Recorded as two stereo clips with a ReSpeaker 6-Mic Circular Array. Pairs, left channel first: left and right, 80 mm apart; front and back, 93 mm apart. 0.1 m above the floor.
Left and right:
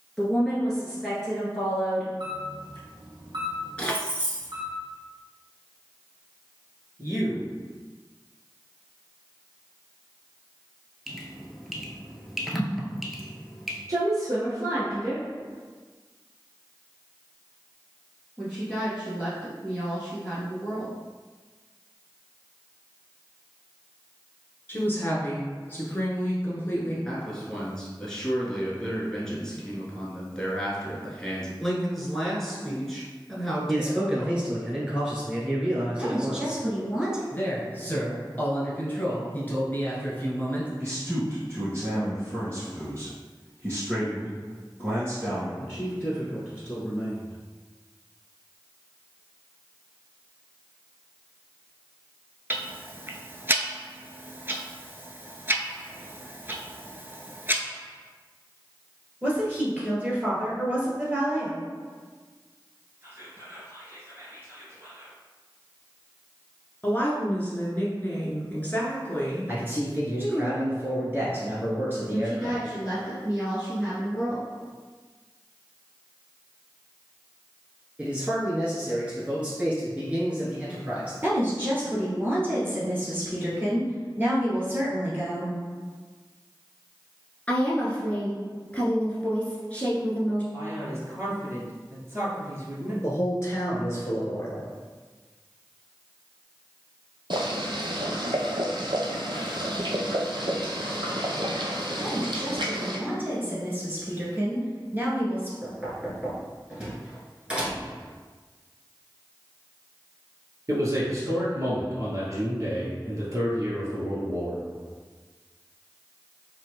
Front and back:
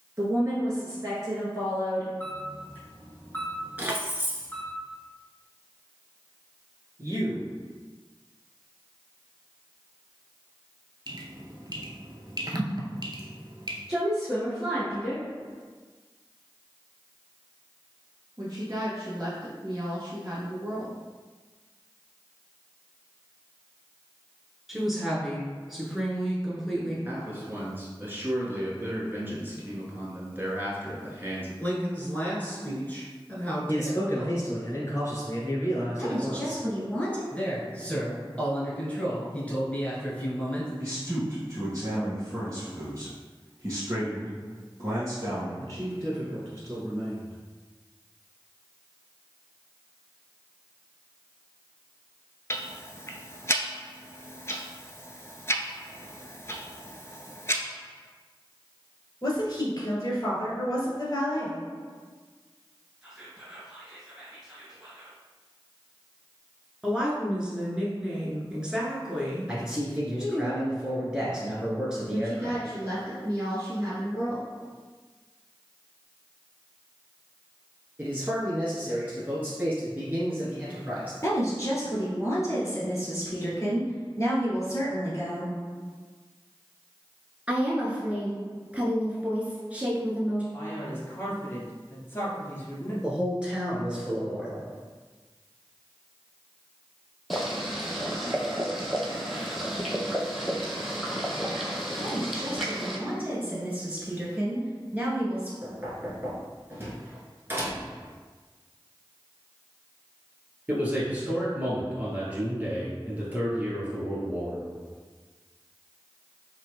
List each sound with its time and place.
0.2 s a woman speaking: 175° left, 1.3 m
2.2 s a camera shutter: 70° right, 1.3 m
3.8 s keys jangling: 145° left, 0.8 m
7.0 s a man speaking: 135° right, 1.9 m
11.1 s dripping: 175° right, 0.8 m
13.9 s a woman speaking: 100° right, 1.3 m
18.4 s a woman speaking: 170° right, 1.6 m
24.7 s a woman speaking: 95° left, 1.2 m
27.1 s a man speaking: 160° left, 1.1 m
31.6 s a man speaking: 10° left, 1.2 m
33.7 s a man speaking: 15° right, 1.4 m
36.0 s a woman speaking: 35° right, 1.2 m
37.3 s a man speaking: 55° left, 1.4 m
40.8 s a man speaking: 140° right, 1.5 m
45.6 s a man speaking: 145° left, 1.8 m
52.5 s ticking: 40° right, 0.6 m
59.2 s a woman speaking: 25° right, 1.7 m
63.0 s whispering: 100° right, 1.7 m
66.8 s a woman speaking: 115° left, 1.1 m
69.5 s a man speaking: 110° right, 1.6 m
72.1 s a woman speaking: 155° right, 1.9 m
78.0 s a man speaking: 135° right, 1.2 m
81.2 s a woman speaking: 35° right, 1.7 m
87.5 s a woman speaking: 130° left, 1.2 m
90.5 s a man speaking: 50° right, 1.5 m
93.0 s a man speaking: 105° left, 1.3 m
97.3 s boiling: 90° right, 0.9 m
102.0 s a woman speaking: 130° right, 1.5 m
105.6 s knocking: 150° right, 1.4 m
110.7 s a man speaking: 115° right, 1.8 m